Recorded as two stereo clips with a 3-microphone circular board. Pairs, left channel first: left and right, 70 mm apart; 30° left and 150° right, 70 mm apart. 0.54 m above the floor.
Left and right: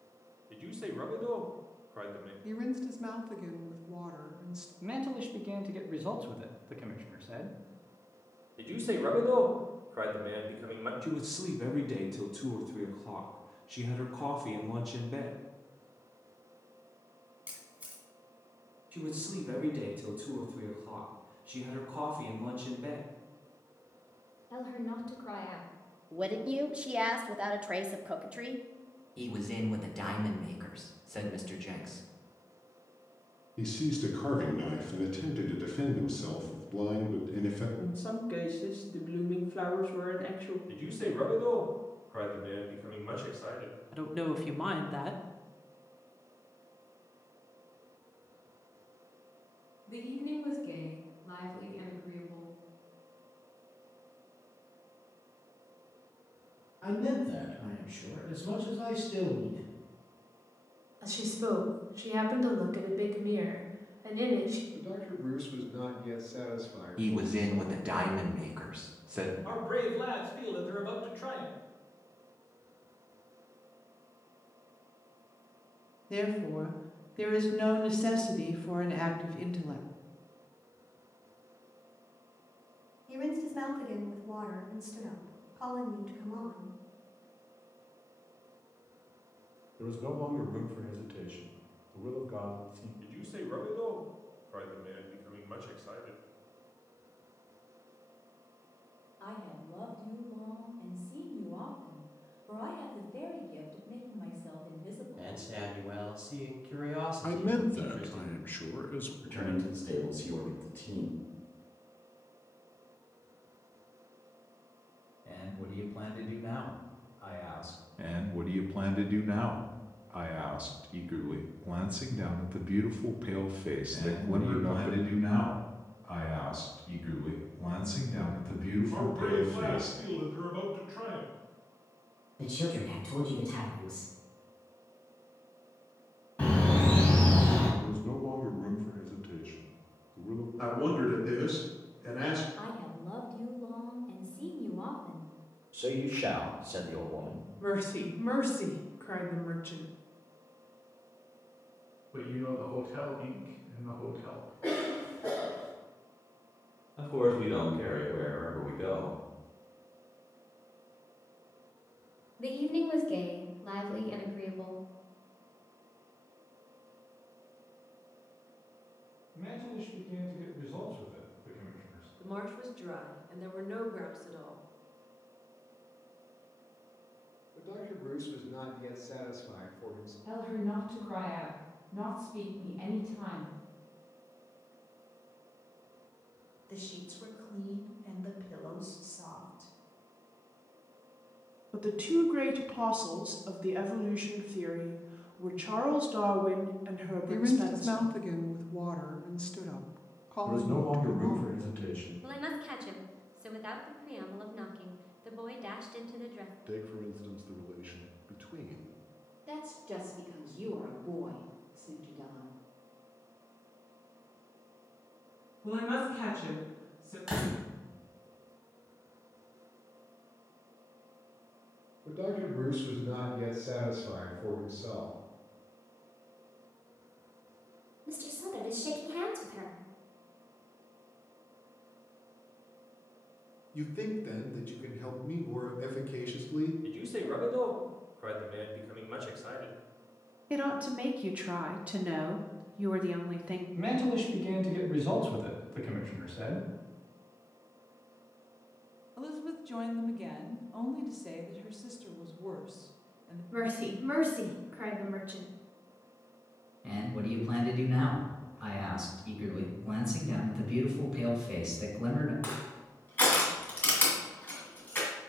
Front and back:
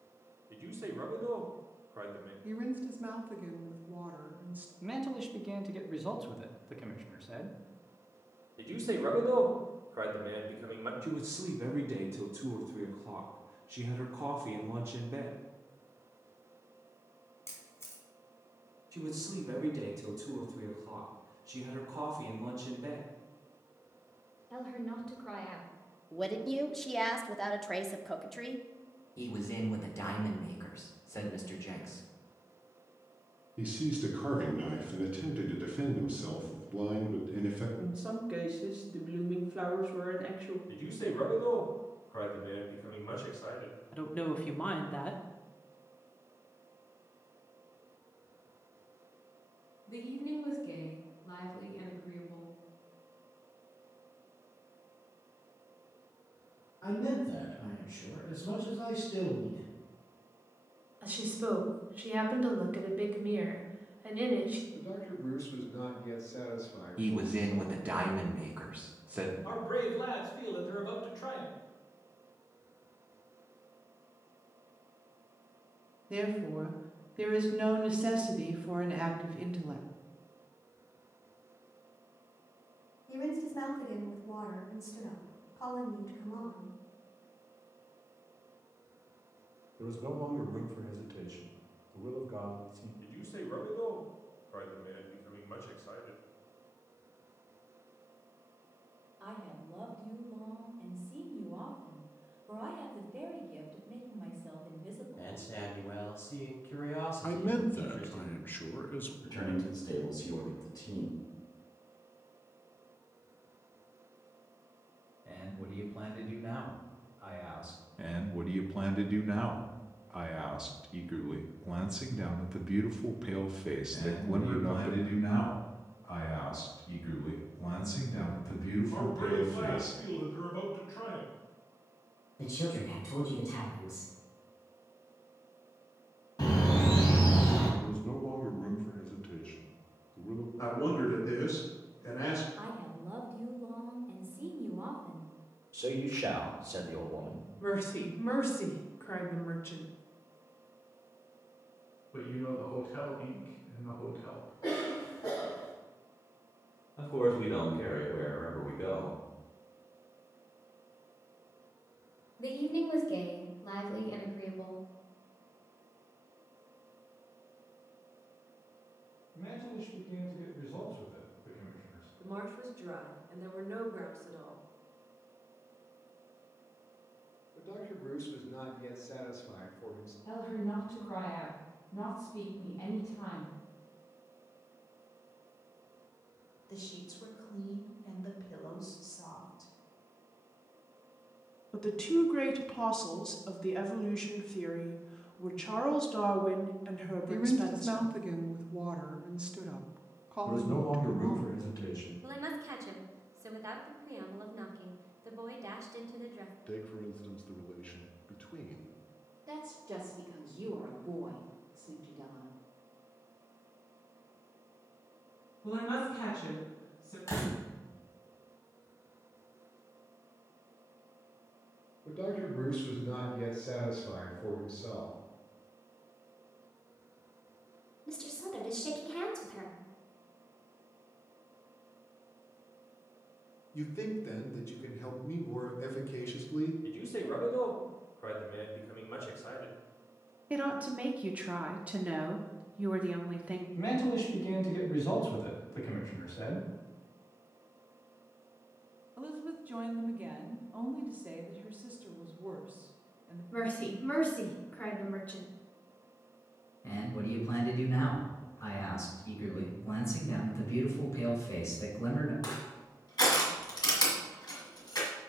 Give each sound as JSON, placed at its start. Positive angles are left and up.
{"t": 0.5, "sound": "a man speaking", "azimuth_deg": -160, "distance_m": 1.0}
{"t": 2.4, "sound": "a woman speaking", "azimuth_deg": -155, "distance_m": 0.9}
{"t": 4.8, "sound": "a man speaking", "azimuth_deg": -70, "distance_m": 0.7}
{"t": 8.6, "sound": "a man speaking", "azimuth_deg": -135, "distance_m": 1.3}
{"t": 11.0, "sound": "a man speaking", "azimuth_deg": 180, "distance_m": 0.9}
{"t": 17.5, "sound": "a camera shutter", "azimuth_deg": -15, "distance_m": 2.0}
{"t": 18.9, "sound": "a man speaking", "azimuth_deg": -150, "distance_m": 1.9}
{"t": 24.5, "sound": "a woman speaking", "azimuth_deg": 115, "distance_m": 1.5}
{"t": 26.1, "sound": "a woman speaking", "azimuth_deg": -50, "distance_m": 0.6}
{"t": 29.2, "sound": "a man speaking", "azimuth_deg": 5, "distance_m": 1.7}
{"t": 33.6, "sound": "a man speaking", "azimuth_deg": 165, "distance_m": 1.3}
{"t": 37.8, "sound": "a woman speaking", "azimuth_deg": 145, "distance_m": 1.0}
{"t": 40.7, "sound": "a man speaking", "azimuth_deg": 10, "distance_m": 3.5}
{"t": 43.9, "sound": "a woman speaking", "azimuth_deg": -5, "distance_m": 0.6}
{"t": 49.9, "sound": "a woman speaking", "azimuth_deg": 55, "distance_m": 2.5}
{"t": 56.8, "sound": "a man speaking", "azimuth_deg": 15, "distance_m": 3.5}
{"t": 61.0, "sound": "a woman speaking", "azimuth_deg": -90, "distance_m": 1.3}
{"t": 64.7, "sound": "a man speaking", "azimuth_deg": 0, "distance_m": 2.5}
{"t": 67.0, "sound": "a man speaking", "azimuth_deg": -130, "distance_m": 0.9}
{"t": 69.4, "sound": "a man speaking", "azimuth_deg": 30, "distance_m": 3.5}
{"t": 76.1, "sound": "a woman speaking", "azimuth_deg": 155, "distance_m": 1.0}
{"t": 83.1, "sound": "a woman speaking", "azimuth_deg": -5, "distance_m": 3.0}
{"t": 89.8, "sound": "a man speaking", "azimuth_deg": -155, "distance_m": 1.6}
{"t": 93.0, "sound": "a man speaking", "azimuth_deg": 0, "distance_m": 2.5}
{"t": 99.2, "sound": "a woman speaking", "azimuth_deg": 140, "distance_m": 1.8}
{"t": 105.2, "sound": "a man speaking", "azimuth_deg": -15, "distance_m": 2.0}
{"t": 107.2, "sound": "a man speaking", "azimuth_deg": 60, "distance_m": 0.7}
{"t": 109.2, "sound": "a man speaking", "azimuth_deg": 25, "distance_m": 3.5}
{"t": 115.2, "sound": "a man speaking", "azimuth_deg": 150, "distance_m": 2.0}
{"t": 118.0, "sound": "a man speaking", "azimuth_deg": -80, "distance_m": 0.6}
{"t": 123.9, "sound": "a man speaking", "azimuth_deg": 15, "distance_m": 2.5}
{"t": 128.9, "sound": "a man speaking", "azimuth_deg": 5, "distance_m": 3.0}
{"t": 132.4, "sound": "a woman speaking", "azimuth_deg": 20, "distance_m": 1.6}
{"t": 136.4, "sound": "a bird", "azimuth_deg": 25, "distance_m": 2.0}
{"t": 137.8, "sound": "a man speaking", "azimuth_deg": 70, "distance_m": 1.0}
{"t": 140.6, "sound": "a man speaking", "azimuth_deg": 5, "distance_m": 2.5}
{"t": 142.6, "sound": "a woman speaking", "azimuth_deg": 160, "distance_m": 1.3}
{"t": 145.7, "sound": "a man speaking", "azimuth_deg": -130, "distance_m": 1.5}
{"t": 147.6, "sound": "a woman speaking", "azimuth_deg": 55, "distance_m": 1.2}
{"t": 152.1, "sound": "a man speaking", "azimuth_deg": -25, "distance_m": 2.0}
{"t": 154.6, "sound": "a cough", "azimuth_deg": 20, "distance_m": 3.0}
{"t": 157.0, "sound": "a man speaking", "azimuth_deg": 15, "distance_m": 1.1}
{"t": 162.4, "sound": "a woman speaking", "azimuth_deg": 15, "distance_m": 1.9}
{"t": 169.3, "sound": "a man speaking", "azimuth_deg": 10, "distance_m": 3.0}
{"t": 172.2, "sound": "a woman speaking", "azimuth_deg": -165, "distance_m": 1.2}
{"t": 177.6, "sound": "a man speaking", "azimuth_deg": 60, "distance_m": 1.8}
{"t": 180.2, "sound": "a woman speaking", "azimuth_deg": -5, "distance_m": 3.0}
{"t": 186.7, "sound": "a woman speaking", "azimuth_deg": 35, "distance_m": 2.0}
{"t": 191.7, "sound": "a woman speaking", "azimuth_deg": -45, "distance_m": 1.0}
{"t": 197.3, "sound": "a woman speaking", "azimuth_deg": 150, "distance_m": 0.7}
{"t": 200.4, "sound": "a man speaking", "azimuth_deg": 30, "distance_m": 3.0}
{"t": 202.2, "sound": "a woman speaking", "azimuth_deg": -160, "distance_m": 1.1}
{"t": 206.7, "sound": "a man speaking", "azimuth_deg": -35, "distance_m": 1.1}
{"t": 209.5, "sound": "a woman speaking", "azimuth_deg": -150, "distance_m": 1.7}
{"t": 215.6, "sound": "a woman speaking", "azimuth_deg": 35, "distance_m": 3.5}
{"t": 217.3, "sound": "a door slam", "azimuth_deg": -5, "distance_m": 2.5}
{"t": 222.1, "sound": "a man speaking", "azimuth_deg": -30, "distance_m": 1.5}
{"t": 228.1, "sound": "a woman speaking", "azimuth_deg": -45, "distance_m": 1.4}
{"t": 233.7, "sound": "a man speaking", "azimuth_deg": 45, "distance_m": 1.3}
{"t": 236.8, "sound": "a man speaking", "azimuth_deg": -5, "distance_m": 2.0}
{"t": 240.5, "sound": "a woman speaking", "azimuth_deg": -120, "distance_m": 0.6}
{"t": 243.8, "sound": "a man speaking", "azimuth_deg": 10, "distance_m": 2.5}
{"t": 249.2, "sound": "a woman speaking", "azimuth_deg": -175, "distance_m": 0.9}
{"t": 253.5, "sound": "a woman speaking", "azimuth_deg": -30, "distance_m": 2.0}
{"t": 256.8, "sound": "a man speaking", "azimuth_deg": -10, "distance_m": 3.0}
{"t": 262.4, "sound": "crushing", "azimuth_deg": 30, "distance_m": 2.0}